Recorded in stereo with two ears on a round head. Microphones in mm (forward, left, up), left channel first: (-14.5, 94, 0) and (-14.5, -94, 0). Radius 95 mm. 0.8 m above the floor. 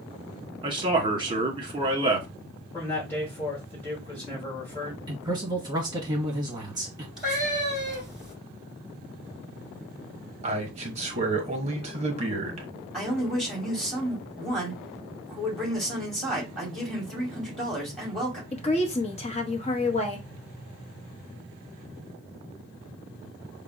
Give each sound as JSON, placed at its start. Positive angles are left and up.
{"t": 0.6, "sound": "a man speaking", "side_deg": -20, "distance_m": 1.3}
{"t": 2.7, "sound": "a man speaking", "side_deg": 10, "distance_m": 2.5}
{"t": 5.1, "sound": "a man speaking", "side_deg": -20, "distance_m": 1.2}
{"t": 7.2, "sound": "a cat meowing", "side_deg": -5, "distance_m": 3.5}
{"t": 10.4, "sound": "a man speaking", "side_deg": -30, "distance_m": 0.9}
{"t": 12.9, "sound": "a man speaking", "side_deg": 5, "distance_m": 2.0}
{"t": 18.5, "sound": "a woman speaking", "side_deg": 30, "distance_m": 0.8}